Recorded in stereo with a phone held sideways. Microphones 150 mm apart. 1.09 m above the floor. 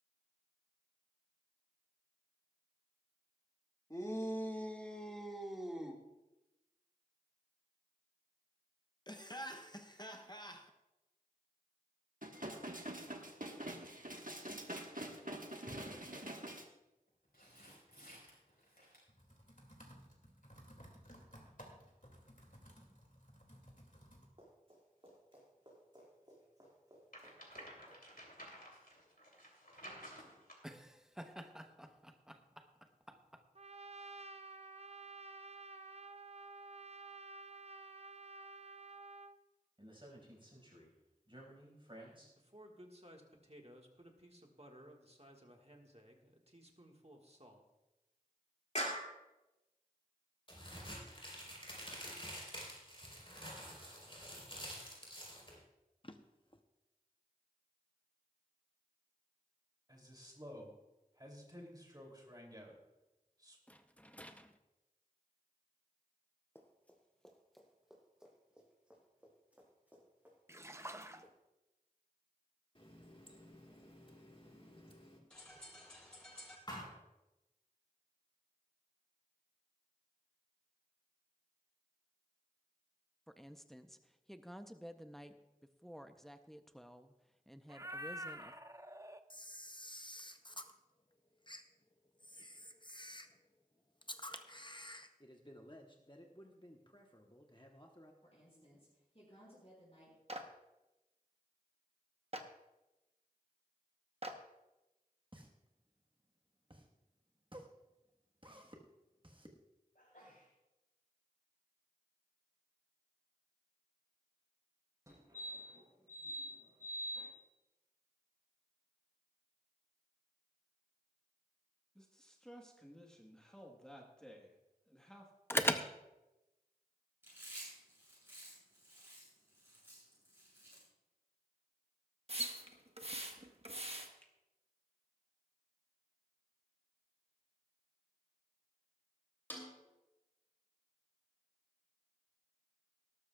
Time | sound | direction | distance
3.9 | a shout | 25° left (ahead or behind) | 1.3 m
9.1 | laughter | 30° left (ahead or behind) | 0.7 m
12.2 | dishes clattering | 65° right (ahead or behind) | 1.3 m
15.7 | tearing paper | 75° left (ahead or behind) | 5 m
19.1 | typing on a keyboard | 60° left (ahead or behind) | 2.5 m
24.4 | running footsteps | 45° right (ahead or behind) | 6 m
27.1 | a rattle | 70° left (ahead or behind) | 2.5 m
30.6 | laughter | 5° right (ahead or behind) | 0.9 m
33.5 | a trumpet | 45° right (ahead or behind) | 0.5 m
39.8 | a man speaking | 35° right (ahead or behind) | 5.5 m
42.4 | a man speaking | 45° right (ahead or behind) | 1.5 m
48.8 | a clap | 50° left (ahead or behind) | 2.5 m
50.5 | a crack | 35° left (ahead or behind) | 4 m
56.0 | a drawer | 35° left (ahead or behind) | 0.7 m
59.9 | a man speaking | 25° right (ahead or behind) | 3 m
63.7 | a rattle | 10° left (ahead or behind) | 0.6 m
66.5 | running footsteps | 15° left (ahead or behind) | 1.5 m
70.5 | a splash | 20° right (ahead or behind) | 0.6 m
72.8 | a running tap | 35° left (ahead or behind) | 1.6 m
75.3 | a bird | 5° left (ahead or behind) | 6.5 m
76.7 | a thud | 30° left (ahead or behind) | 5 m
83.3 | a woman speaking | 5° left (ahead or behind) | 0.6 m
87.7 | a cat meowing | 20° right (ahead or behind) | 0.5 m
89.3 | a camera shutter | 30° left (ahead or behind) | 0.7 m
95.2 | a man speaking | 30° left (ahead or behind) | 0.9 m
98.2 | a woman speaking | 40° left (ahead or behind) | 5 m
100.3 | a clap | 40° right (ahead or behind) | 0.9 m
105.3 | a pop | 35° right (ahead or behind) | 1.3 m
110.0 | a sneeze | 65° left (ahead or behind) | 3.5 m
115.1 | a fire alarm | 20° right (ahead or behind) | 8 m
122.0 | a man speaking | 5° left (ahead or behind) | 1.3 m
125.5 | an alarm | 15° left (ahead or behind) | 0.6 m
127.2 | chewing | 15° right (ahead or behind) | 8 m
132.3 | a splash | 40° right (ahead or behind) | 1.2 m
134.2 | a finger snap | 10° left (ahead or behind) | 1.3 m
139.5 | a snare drum | 15° left (ahead or behind) | 2.5 m